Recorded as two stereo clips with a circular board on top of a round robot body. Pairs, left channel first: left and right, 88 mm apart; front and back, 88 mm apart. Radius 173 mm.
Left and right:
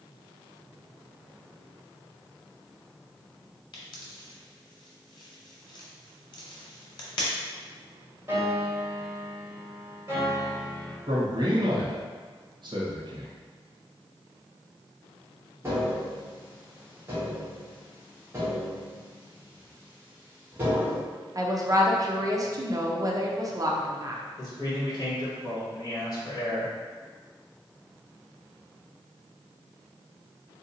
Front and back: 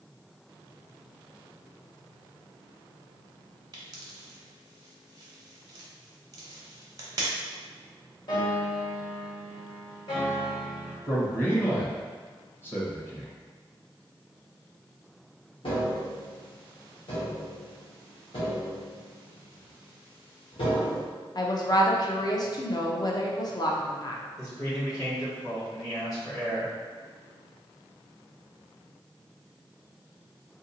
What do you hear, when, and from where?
3.7 s a pop: 130° left, 0.7 m
8.3 s a piano: 30° right, 1.7 m
11.1 s a man speaking: 65° right, 1.1 m
15.6 s tapping: 25° right, 1.1 m
21.4 s a woman speaking: 40° right, 0.7 m
24.4 s a man speaking: 45° left, 1.7 m